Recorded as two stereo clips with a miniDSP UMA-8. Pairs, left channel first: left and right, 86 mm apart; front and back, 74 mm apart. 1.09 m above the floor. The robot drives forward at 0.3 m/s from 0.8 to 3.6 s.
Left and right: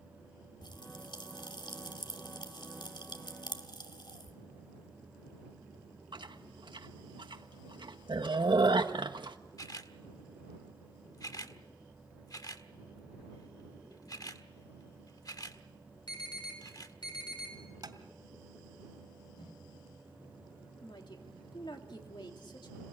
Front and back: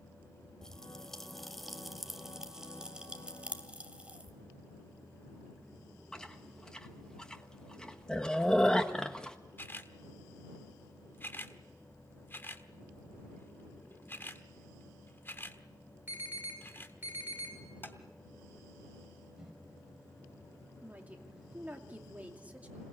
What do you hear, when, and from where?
0.6 s a pop: 80° left, 1.9 m; by 4.4 s 110° left, 2.0 m
6.1 s chewing: 80° right, 1.3 m
9.6 s a camera shutter: 55° left, 1.2 m
16.1 s an alarm: 115° left, 6.5 m
17.8 s tapping: 60° right, 2 m
19.4 s a microwave: 100° left, 6 m
20.8 s a woman speaking: 110° left, 2.5 m